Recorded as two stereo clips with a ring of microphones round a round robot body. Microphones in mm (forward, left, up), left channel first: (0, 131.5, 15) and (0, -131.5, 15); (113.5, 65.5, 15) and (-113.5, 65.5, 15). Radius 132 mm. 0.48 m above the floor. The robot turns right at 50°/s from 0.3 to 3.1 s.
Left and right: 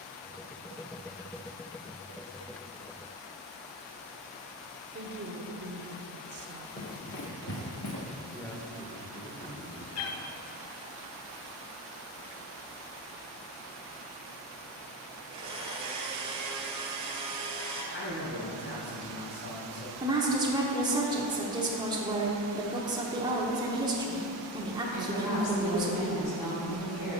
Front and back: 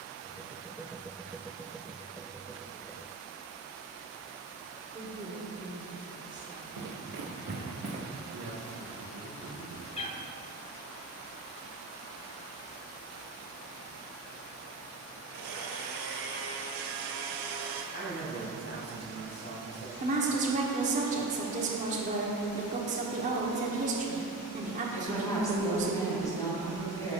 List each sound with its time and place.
4.9 s a woman speaking: 115° right, 1.0 m
6.8 s running footsteps: 155° left, 1.9 m; by 8.2 s 110° left, 2 m
8.3 s a man speaking: 170° left, 1.2 m
9.9 s a cat meowing: 60° left, 0.8 m
15.2 s a blender: 160° right, 1.5 m
17.9 s a man speaking: 40° left, 2.5 m
20.0 s a woman speaking: 155° right, 1.1 m
24.9 s a woman speaking: 75° left, 3 m